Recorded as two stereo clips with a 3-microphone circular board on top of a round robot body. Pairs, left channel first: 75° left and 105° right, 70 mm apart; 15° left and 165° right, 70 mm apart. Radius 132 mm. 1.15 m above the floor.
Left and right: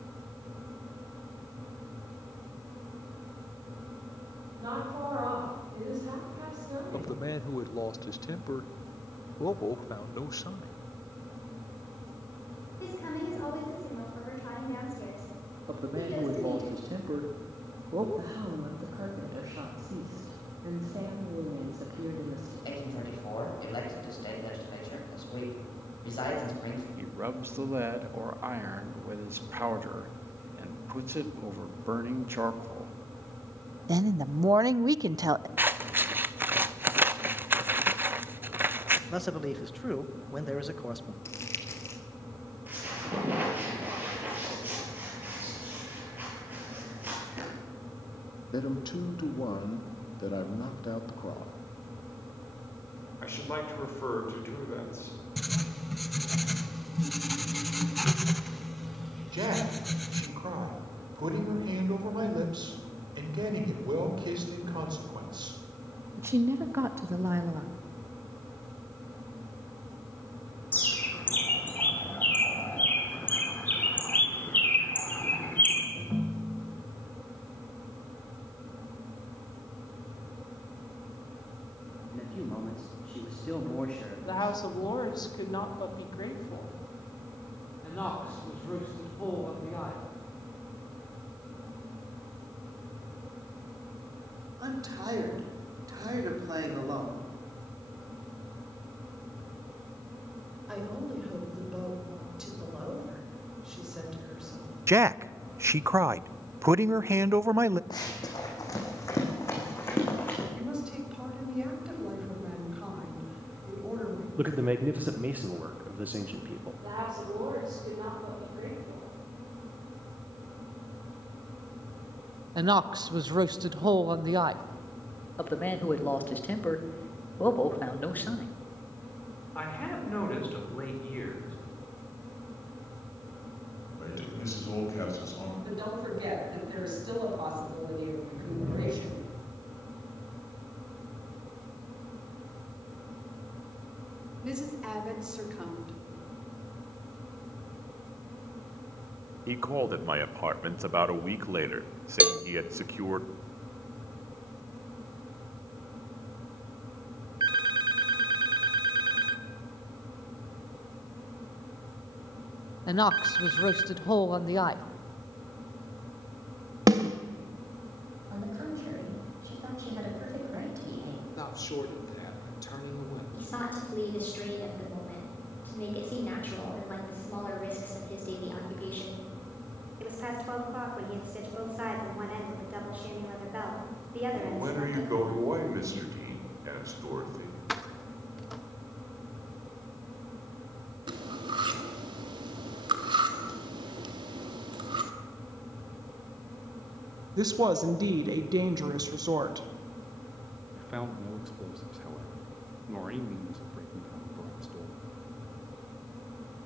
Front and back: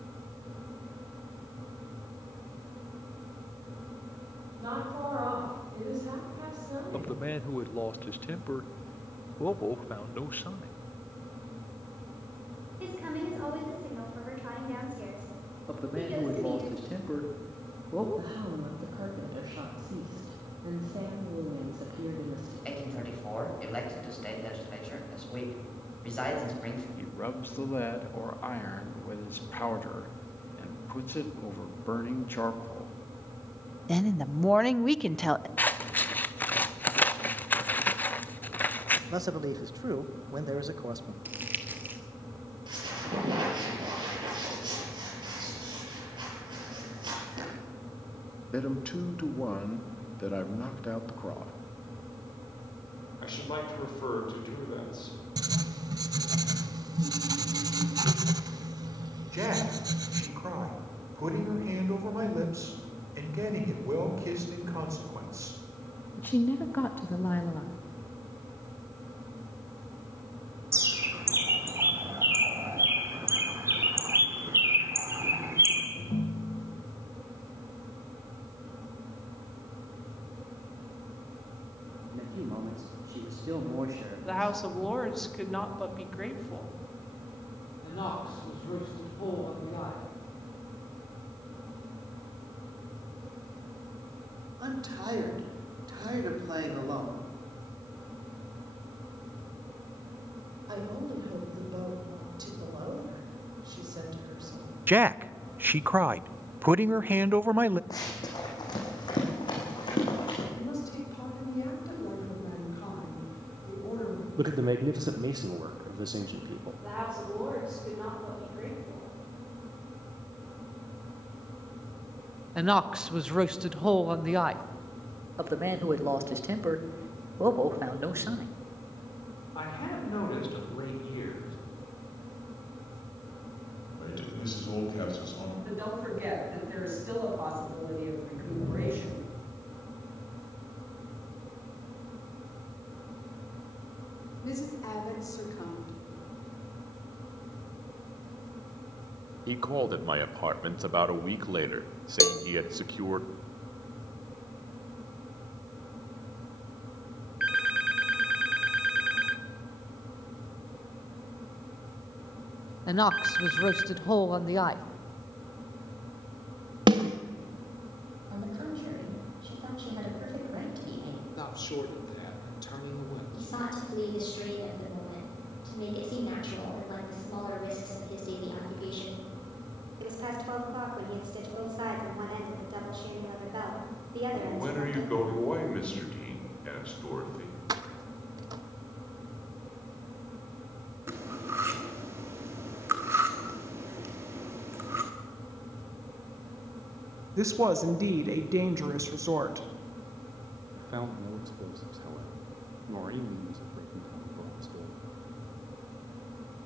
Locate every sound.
4.6 s a woman speaking: 135° right, 8 m
6.9 s a man speaking: 75° left, 1.1 m
12.8 s a woman speaking: 125° left, 4 m
15.7 s a man speaking: 75° right, 1.8 m
18.2 s a woman speaking: 145° right, 3 m
22.6 s a man speaking: 90° left, 8.5 m
27.0 s a man speaking: 50° right, 1.6 m
33.9 s a woman speaking: 70° right, 0.5 m
35.6 s scissors: 45° right, 0.9 m
39.1 s a man speaking: 165° left, 1.3 m
41.2 s crumpling: 130° left, 1.7 m
42.7 s a squeak: 170° right, 8 m
48.5 s a man speaking: 90° left, 1.9 m
53.2 s a man speaking: 20° left, 5.5 m
55.4 s writing: 165° left, 0.7 m
59.3 s a man speaking: 115° right, 4 m
66.2 s a woman speaking: 50° right, 1.3 m
70.7 s a bird: 140° left, 3 m
76.0 s a ringtone: 10° right, 0.7 m
82.1 s a man speaking: 155° left, 2.5 m
84.2 s a woman speaking: 100° left, 2.5 m
87.8 s a man speaking: 5° left, 3.5 m
94.6 s a man speaking: 140° right, 4.5 m
100.7 s a woman speaking: 175° left, 5.5 m
104.9 s a man speaking: 120° right, 0.6 m
107.9 s running footsteps: 50° left, 4.5 m; by 110.4 s 10° left, 6.5 m
110.5 s a woman speaking: 25° right, 7 m
114.4 s a man speaking: 170° right, 1.2 m
116.8 s a woman speaking: 90° right, 5.5 m
122.5 s a man speaking: 85° right, 0.9 m
125.4 s a man speaking: 140° left, 2 m
129.6 s a man speaking: 5° left, 4.5 m
134.0 s a man speaking: 30° left, 6 m
135.6 s a woman speaking: 105° right, 10 m
138.3 s a whoosh: 15° right, 4.5 m
144.4 s a woman speaking: 25° right, 4.5 m
149.5 s a man speaking: 155° right, 1.0 m
152.2 s a cowbell: 35° right, 0.5 m
157.4 s a phone ringing: 85° right, 0.6 m
162.9 s a man speaking: 50° left, 0.9 m
166.9 s a snare drum: 150° right, 0.7 m
168.3 s a woman speaking: 150° right, 8.5 m
171.4 s a man speaking: 40° left, 3 m
173.3 s a woman speaking: 10° left, 4.5 m
180.0 s a woman speaking: 175° right, 3.5 m
184.3 s a man speaking: 60° right, 4 m
187.7 s keys jangling: 165° left, 0.7 m
191.1 s cutlery clinking: 105° right, 1.2 m
197.4 s a woman speaking: 125° right, 1.3 m
200.8 s a man speaking: 175° left, 1.4 m